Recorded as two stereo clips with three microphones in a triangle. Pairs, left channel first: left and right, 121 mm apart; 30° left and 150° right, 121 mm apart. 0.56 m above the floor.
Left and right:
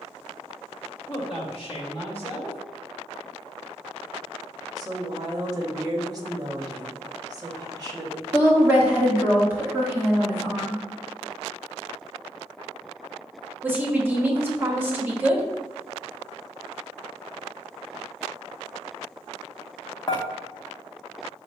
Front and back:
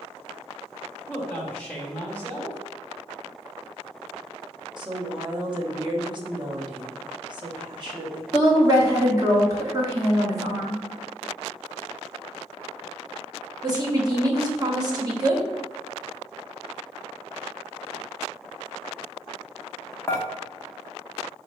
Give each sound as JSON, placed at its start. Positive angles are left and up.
{"t": 1.1, "sound": "a man speaking", "azimuth_deg": 105, "distance_m": 1.5}
{"t": 4.8, "sound": "a woman speaking", "azimuth_deg": -130, "distance_m": 0.9}
{"t": 8.3, "sound": "a woman speaking", "azimuth_deg": -150, "distance_m": 1.3}
{"t": 13.6, "sound": "a woman speaking", "azimuth_deg": -150, "distance_m": 1.0}
{"t": 20.1, "sound": "dishes clattering", "azimuth_deg": 80, "distance_m": 0.6}